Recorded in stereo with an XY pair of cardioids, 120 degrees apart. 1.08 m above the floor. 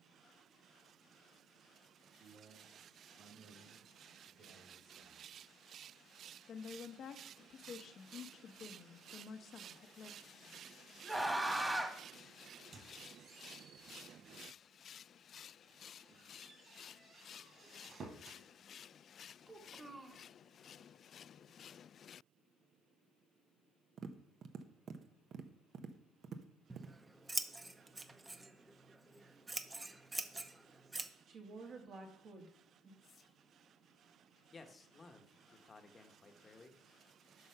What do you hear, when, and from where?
2.2 s a man speaking: 45° right, 1.6 m; by 5.4 s 60° right, 4 m
6.5 s a woman speaking: 50° left, 0.9 m
11.0 s a scream: 5° right, 1.6 m
12.7 s a squeak: 40° right, 3.5 m
19.5 s a child speaking: 15° right, 1.5 m
24.0 s tapping: 50° right, 0.8 m
26.7 s scissors: 15° right, 0.7 m
31.3 s a woman speaking: 50° right, 1.8 m
33.0 s whispering: 35° left, 0.7 m
34.5 s a man speaking: 30° left, 1.0 m